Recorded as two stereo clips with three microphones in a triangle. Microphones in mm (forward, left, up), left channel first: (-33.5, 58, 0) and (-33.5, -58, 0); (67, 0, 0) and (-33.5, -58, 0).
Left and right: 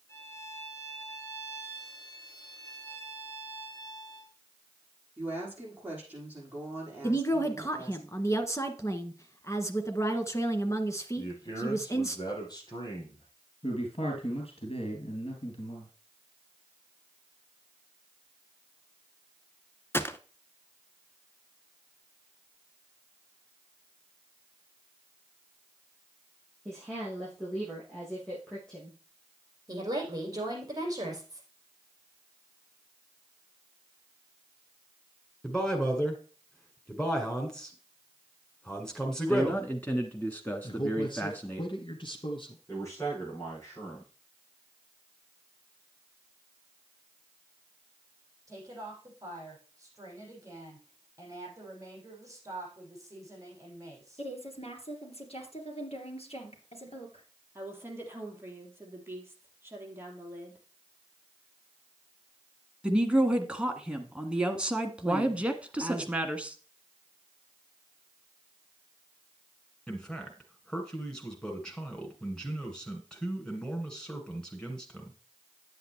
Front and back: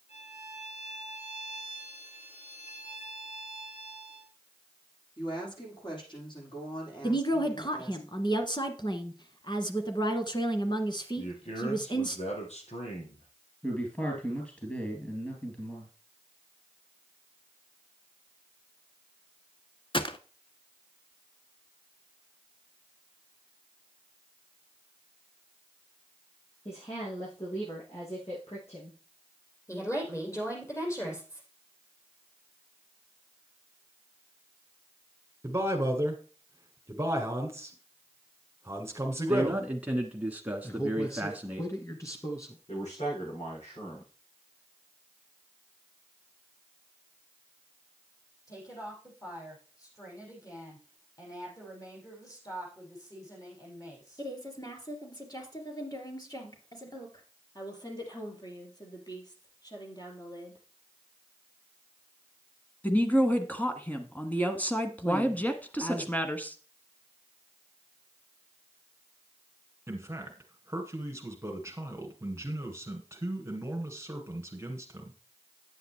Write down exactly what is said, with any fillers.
You ask him questions and go on asking. The Negro had caught him on the outside plane, as with the bridle trailing among his feet, the appearance he was, was that of strain. It would be far too much today and nothing tomorrow. His hand left the lever as if it pricked him. He had lately joined the Venturists. Goodbye, Mother. Goodbye, Hans. Hans comes to Gretel. They are not intended to discuss I the very fascinating. Quite at your disposal. They were staggered at my assurance. Take it off the fire, strain it again, and add the remainder of the stock with the seasoning and mace. It is as massive and suggestive of enduring strength as an oak. I will send it home for you, said the beast, shutting down the lid. The Negro had caught him on the outside plane. Why object to such matters? In fact, Hercules was but a child when Juno sent two enormous serpents against him.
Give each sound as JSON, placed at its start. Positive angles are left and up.
{"t": 0.1, "sound": "a violin", "azimuth_deg": 30, "distance_m": 3.0}
{"t": 5.2, "sound": "a woman speaking", "azimuth_deg": -15, "distance_m": 6.0}
{"t": 7.0, "sound": "a woman speaking", "azimuth_deg": 40, "distance_m": 1.6}
{"t": 11.2, "sound": "a man speaking", "azimuth_deg": 40, "distance_m": 4.0}
{"t": 13.6, "sound": "a man speaking", "azimuth_deg": 105, "distance_m": 3.0}
{"t": 19.9, "sound": "a gunshot", "azimuth_deg": 30, "distance_m": 0.7}
{"t": 26.6, "sound": "a woman speaking", "azimuth_deg": 5, "distance_m": 7.0}
{"t": 29.7, "sound": "a woman speaking", "azimuth_deg": -35, "distance_m": 5.0}
{"t": 35.4, "sound": "a man speaking", "azimuth_deg": 170, "distance_m": 1.6}
{"t": 39.3, "sound": "a man speaking", "azimuth_deg": 150, "distance_m": 1.2}
{"t": 40.6, "sound": "a man speaking", "azimuth_deg": 80, "distance_m": 1.6}
{"t": 42.7, "sound": "a man speaking", "azimuth_deg": 25, "distance_m": 8.5}
{"t": 48.5, "sound": "a woman speaking", "azimuth_deg": -30, "distance_m": 6.0}
{"t": 54.2, "sound": "a woman speaking", "azimuth_deg": 80, "distance_m": 3.5}
{"t": 57.5, "sound": "a woman speaking", "azimuth_deg": -20, "distance_m": 3.5}
{"t": 62.8, "sound": "a woman speaking", "azimuth_deg": -20, "distance_m": 1.4}
{"t": 65.0, "sound": "a woman speaking", "azimuth_deg": -25, "distance_m": 1.2}
{"t": 69.9, "sound": "a man speaking", "azimuth_deg": 170, "distance_m": 1.9}